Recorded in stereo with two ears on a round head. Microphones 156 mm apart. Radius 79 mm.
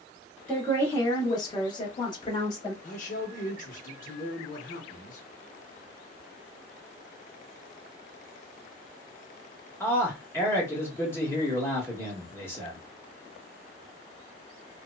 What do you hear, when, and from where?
0.5 s a woman speaking: 5° left (ahead or behind), 0.9 m; by 2.7 s 25° left (ahead or behind), 1.6 m
2.8 s a man speaking: 50° left (ahead or behind), 1.0 m
9.8 s a man speaking: 15° left (ahead or behind), 1.2 m